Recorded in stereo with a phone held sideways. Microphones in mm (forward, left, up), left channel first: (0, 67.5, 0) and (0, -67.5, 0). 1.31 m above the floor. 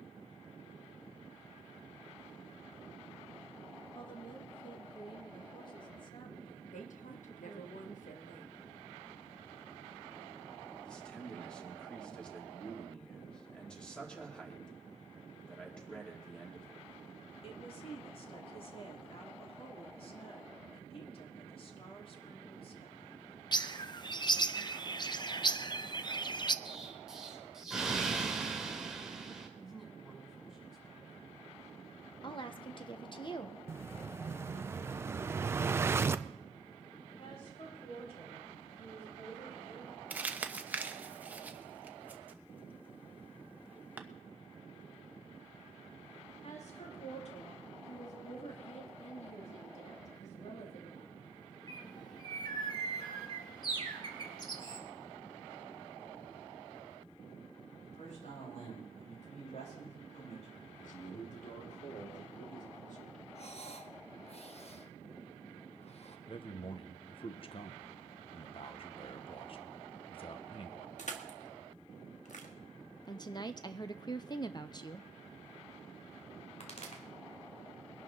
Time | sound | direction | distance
4.0 | a woman speaking | 40° left (ahead or behind) | 1.9 m
6.7 | a woman speaking | 80° left | 2.0 m
10.8 | a man speaking | 5° left (ahead or behind) | 3 m
17.4 | a woman speaking | 45° left (ahead or behind) | 2.5 m
23.5 | a bird | 35° left (ahead or behind) | 0.5 m
26.6 | an explosion | 5° right (ahead or behind) | 2.5 m
29.6 | a man speaking | centre (ahead or behind) | 6 m
32.2 | a woman speaking | 40° left (ahead or behind) | 1.2 m
33.7 | an explosion | 20° right (ahead or behind) | 0.5 m
37.2 | a woman speaking | 55° left (ahead or behind) | 9 m
40.1 | crumpling | 15° right (ahead or behind) | 1.0 m
46.4 | a woman speaking | 60° left (ahead or behind) | 2.5 m
51.7 | a bird | 35° left (ahead or behind) | 2 m
57.8 | a man speaking | 65° left (ahead or behind) | 9 m
60.8 | a man speaking | 90° left | 3.5 m
63.4 | breathing | 55° left (ahead or behind) | 1.1 m
66.3 | a man speaking | 45° left (ahead or behind) | 1.2 m
71.0 | crushing | 75° left (ahead or behind) | 1.6 m
73.1 | a woman speaking | 35° left (ahead or behind) | 0.5 m
76.6 | a pop | 60° left (ahead or behind) | 2.5 m